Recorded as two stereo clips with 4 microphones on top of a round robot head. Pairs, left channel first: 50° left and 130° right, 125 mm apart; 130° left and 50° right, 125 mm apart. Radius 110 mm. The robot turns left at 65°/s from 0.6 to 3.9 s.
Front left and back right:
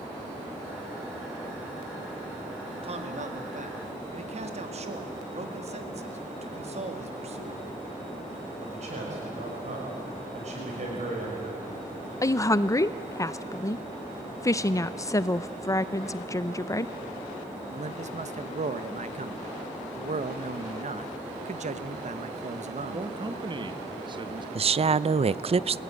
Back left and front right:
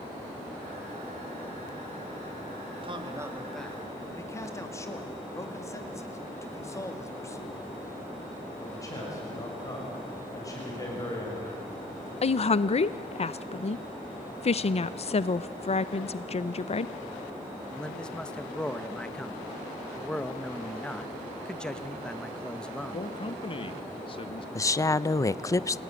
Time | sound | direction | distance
2.8 | a man speaking | 90° right | 2 m
8.6 | a man speaking | 165° right | 6 m
12.2 | a woman speaking | 110° left | 0.6 m
17.7 | a man speaking | 145° right | 1.1 m
22.9 | a man speaking | 175° left | 1.4 m
24.6 | a woman speaking | 165° right | 0.5 m